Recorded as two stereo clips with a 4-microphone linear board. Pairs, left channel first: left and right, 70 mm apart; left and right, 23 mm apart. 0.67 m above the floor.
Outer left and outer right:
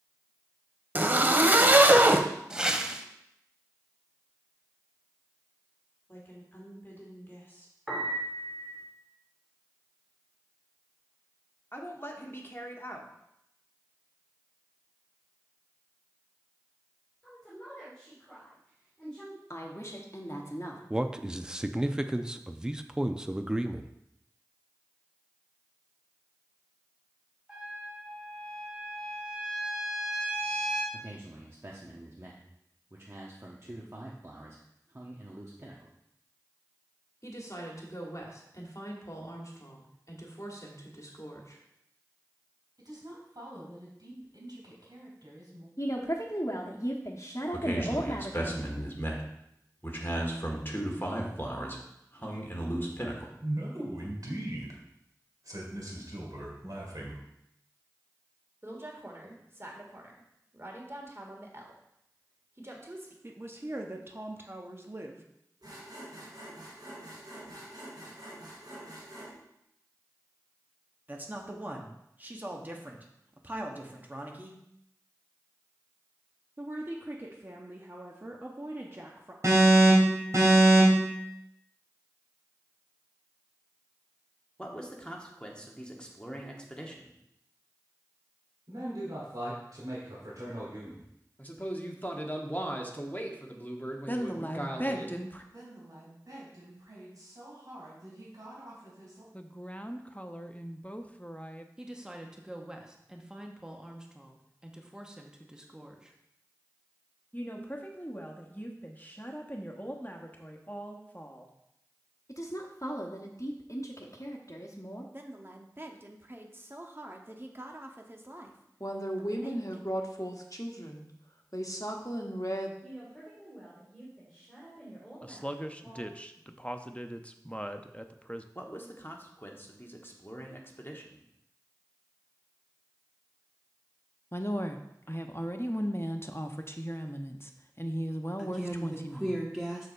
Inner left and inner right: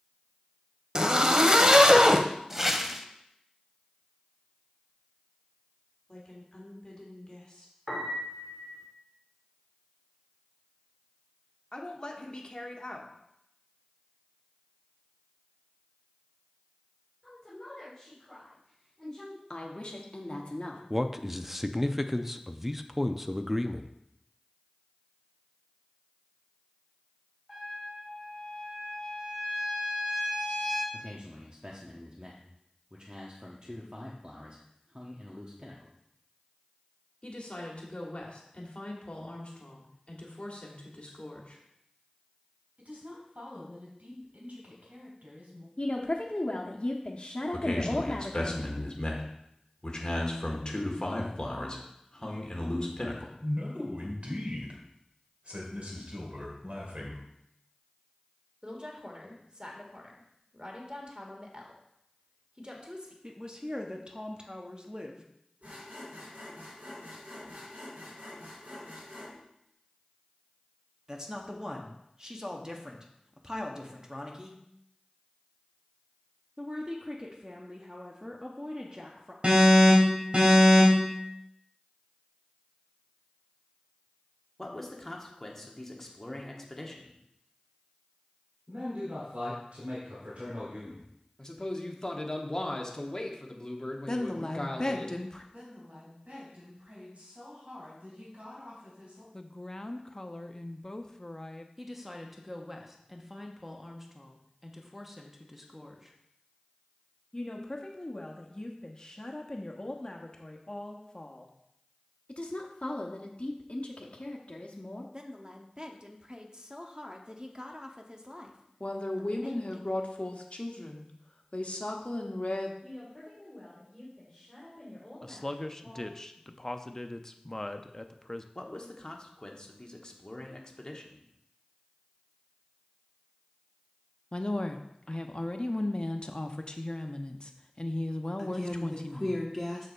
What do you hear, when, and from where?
0.9 s a zipper: 30° right (ahead or behind), 0.7 m
2.5 s a whoosh: 15° right (ahead or behind), 0.6 m
6.1 s a woman speaking: 30° left (ahead or behind), 2.5 m
7.9 s a piano: 5° left (ahead or behind), 1.9 m
11.7 s a woman speaking: 35° left (ahead or behind), 1.2 m
17.2 s a woman speaking: 10° left (ahead or behind), 2.5 m
19.5 s a woman speaking: 45° left (ahead or behind), 1.2 m
20.9 s a man speaking: 10° right (ahead or behind), 0.5 m
27.5 s a trumpet: 10° right (ahead or behind), 3.5 m
30.9 s a man speaking: 40° right (ahead or behind), 1.0 m
37.2 s a woman speaking: 50° left (ahead or behind), 1.8 m
42.8 s a woman speaking: 80° right, 4 m
45.8 s a woman speaking: 55° left (ahead or behind), 0.9 m
47.5 s a man speaking: 30° left (ahead or behind), 1.7 m
53.4 s a man speaking: 60° right (ahead or behind), 2.5 m
58.6 s a woman speaking: 40° right (ahead or behind), 1.7 m
63.2 s a woman speaking: 35° right (ahead or behind), 0.9 m
65.6 s sawing: 70° right (ahead or behind), 4.5 m
71.1 s a man speaking: 25° right (ahead or behind), 1.2 m
76.6 s a woman speaking: 35° right (ahead or behind), 0.9 m
79.4 s an alarm: 45° right (ahead or behind), 3 m
84.6 s a man speaking: 15° left (ahead or behind), 1.4 m
88.7 s a man speaking: 60° right (ahead or behind), 2 m
91.4 s a man speaking: 25° left (ahead or behind), 1.2 m
94.1 s a woman speaking: 25° left (ahead or behind), 0.9 m
95.5 s a woman speaking: 60° right (ahead or behind), 4 m
99.3 s a woman speaking: 20° left (ahead or behind), 0.6 m
101.8 s a woman speaking: 10° right (ahead or behind), 0.9 m
107.3 s a woman speaking: 25° left (ahead or behind), 1.0 m
112.3 s a woman speaking: 55° left (ahead or behind), 1.0 m
115.1 s a woman speaking: 30° right (ahead or behind), 1.0 m
118.8 s a woman speaking: 55° left (ahead or behind), 1.1 m
122.8 s a woman speaking: 5° left (ahead or behind), 2.5 m
125.2 s a man speaking: 20° left (ahead or behind), 0.5 m
128.6 s a man speaking: 35° left (ahead or behind), 1.1 m
134.3 s a woman speaking: 40° left (ahead or behind), 0.6 m
138.4 s a woman speaking: 5° right (ahead or behind), 1.2 m